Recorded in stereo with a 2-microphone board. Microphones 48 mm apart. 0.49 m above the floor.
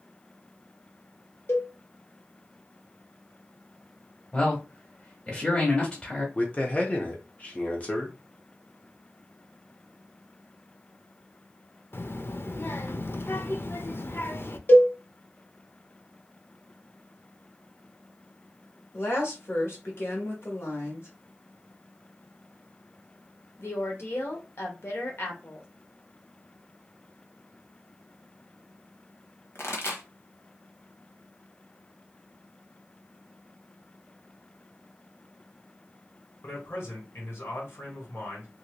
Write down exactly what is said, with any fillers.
Well, if you're ain't enough to tire... With the head in it, she answered. No, package was his parachute. The last verse began with the lines, "The ordeal of bitter apple." But at present, in his odd frame of mind,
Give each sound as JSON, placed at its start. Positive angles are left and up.
{"t": 1.5, "sound": "a cowbell", "side_deg": 55, "distance_m": 1.5}
{"t": 4.3, "sound": "a man speaking", "side_deg": 20, "distance_m": 1.2}
{"t": 6.3, "sound": "a man speaking", "side_deg": 30, "distance_m": 1.2}
{"t": 11.9, "sound": "a child speaking", "side_deg": 50, "distance_m": 0.5}
{"t": 14.7, "sound": "a cowbell", "side_deg": 40, "distance_m": 0.9}
{"t": 18.9, "sound": "a woman speaking", "side_deg": 55, "distance_m": 1.8}
{"t": 23.6, "sound": "a woman speaking", "side_deg": 55, "distance_m": 1.3}
{"t": 29.6, "sound": "a pop", "side_deg": 60, "distance_m": 1.2}
{"t": 36.4, "sound": "a man speaking", "side_deg": 60, "distance_m": 2.5}